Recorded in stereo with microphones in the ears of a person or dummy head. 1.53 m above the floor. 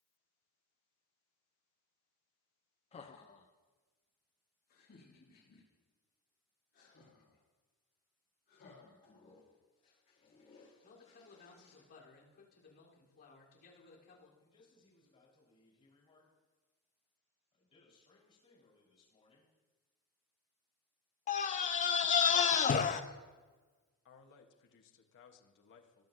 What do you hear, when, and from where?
2.9 s laughter: 30° left (ahead or behind), 0.6 m; by 9.4 s 50° left (ahead or behind), 4 m
9.0 s a toilet flushing: 35° left (ahead or behind), 4 m
10.8 s a man speaking: 60° left (ahead or behind), 3.5 m
14.4 s a man speaking: 30° left (ahead or behind), 4.5 m
21.3 s a scream: 40° left (ahead or behind), 0.7 m
24.1 s a man speaking: 65° left (ahead or behind), 1.2 m